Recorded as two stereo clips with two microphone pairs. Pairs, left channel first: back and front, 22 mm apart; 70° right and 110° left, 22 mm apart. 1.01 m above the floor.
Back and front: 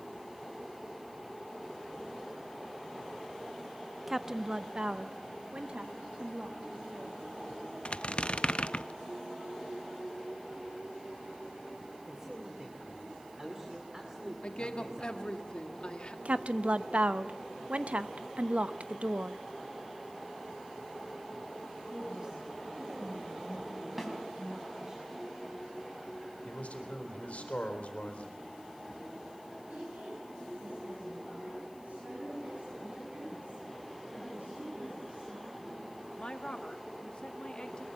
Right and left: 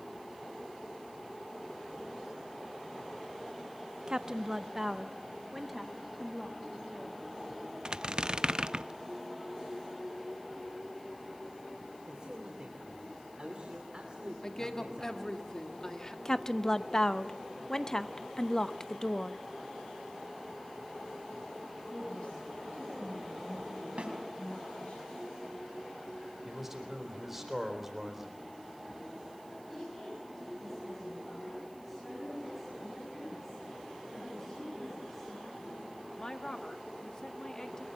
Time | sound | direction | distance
4.1 | a woman speaking | 75° left | 0.6 m
7.8 | a squeak | 150° left | 0.5 m
12.1 | a man speaking | 65° left | 2.5 m
14.4 | a woman speaking | 140° right | 1.7 m
16.2 | a woman speaking | 10° right | 0.8 m
21.9 | a woman speaking | 55° right | 7 m
24.0 | a snare drum | 85° left | 5 m
26.4 | a man speaking | 175° right | 4 m
29.7 | a woman speaking | 5° left | 9 m
36.2 | a woman speaking | 135° right | 1.6 m